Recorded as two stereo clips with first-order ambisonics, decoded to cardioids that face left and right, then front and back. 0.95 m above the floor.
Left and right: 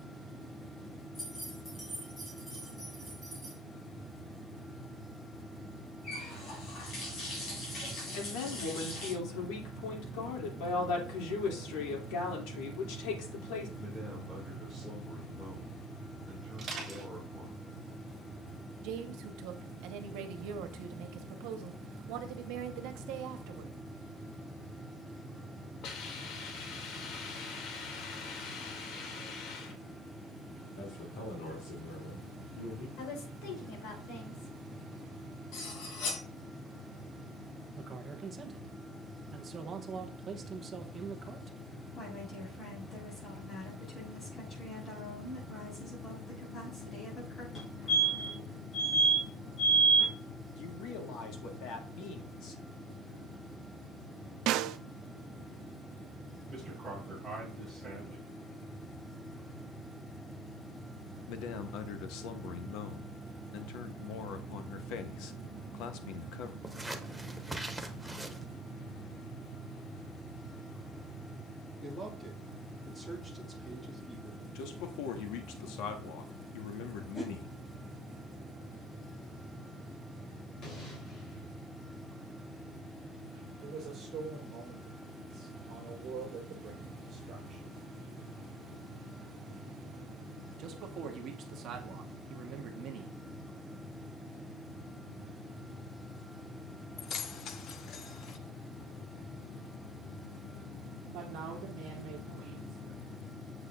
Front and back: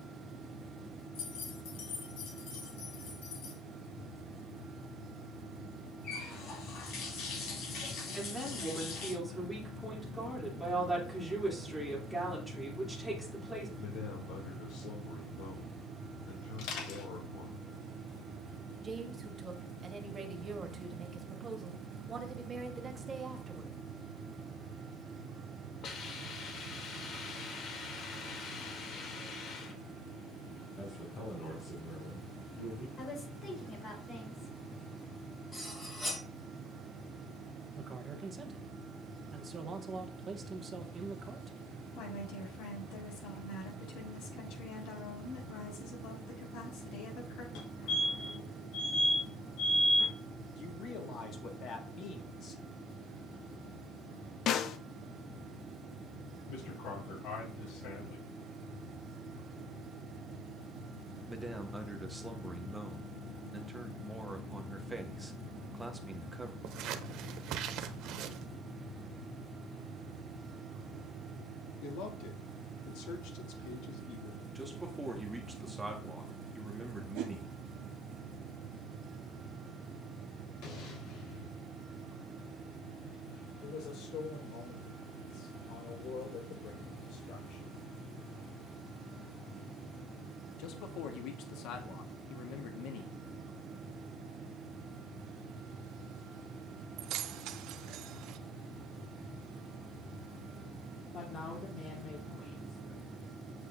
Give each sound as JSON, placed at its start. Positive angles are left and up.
{"t": 1.1, "sound": "keys jangling", "azimuth_deg": 20, "distance_m": 3.0}
{"t": 6.0, "sound": "a running tap", "azimuth_deg": 40, "distance_m": 5.5}
{"t": 8.1, "sound": "a woman speaking", "azimuth_deg": 90, "distance_m": 3.0}
{"t": 13.8, "sound": "a man speaking", "azimuth_deg": 5, "distance_m": 2.5}
{"t": 16.6, "sound": "crushing", "azimuth_deg": -20, "distance_m": 4.0}
{"t": 18.8, "sound": "a woman speaking", "azimuth_deg": -110, "distance_m": 1.3}
{"t": 25.8, "sound": "a hiss", "azimuth_deg": 50, "distance_m": 1.4}
{"t": 30.8, "sound": "a man speaking", "azimuth_deg": 65, "distance_m": 3.0}
{"t": 33.0, "sound": "a woman speaking", "azimuth_deg": 65, "distance_m": 4.5}
{"t": 35.5, "sound": "cutlery clinking", "azimuth_deg": 80, "distance_m": 5.0}
{"t": 37.8, "sound": "a man speaking", "azimuth_deg": -135, "distance_m": 0.9}
{"t": 42.0, "sound": "a woman speaking", "azimuth_deg": 25, "distance_m": 6.5}
{"t": 47.5, "sound": "a fire alarm", "azimuth_deg": 20, "distance_m": 4.5}
{"t": 50.6, "sound": "a man speaking", "azimuth_deg": 55, "distance_m": 1.8}
{"t": 54.5, "sound": "a snare drum", "azimuth_deg": -50, "distance_m": 0.5}
{"t": 56.5, "sound": "a man speaking", "azimuth_deg": 5, "distance_m": 4.5}
{"t": 61.3, "sound": "a man speaking", "azimuth_deg": 100, "distance_m": 1.0}
{"t": 66.6, "sound": "scissors", "azimuth_deg": 180, "distance_m": 0.8}
{"t": 71.8, "sound": "a man speaking", "azimuth_deg": 0, "distance_m": 2.0}
{"t": 74.5, "sound": "a man speaking", "azimuth_deg": 95, "distance_m": 1.4}
{"t": 77.2, "sound": "a whoosh", "azimuth_deg": 175, "distance_m": 1.5}
{"t": 80.6, "sound": "an explosion", "azimuth_deg": 35, "distance_m": 3.5}
{"t": 83.6, "sound": "a man speaking", "azimuth_deg": -30, "distance_m": 3.5}
{"t": 90.6, "sound": "a man speaking", "azimuth_deg": -40, "distance_m": 1.1}
{"t": 97.0, "sound": "keys jangling", "azimuth_deg": 140, "distance_m": 0.7}
{"t": 101.1, "sound": "a woman speaking", "azimuth_deg": -55, "distance_m": 1.7}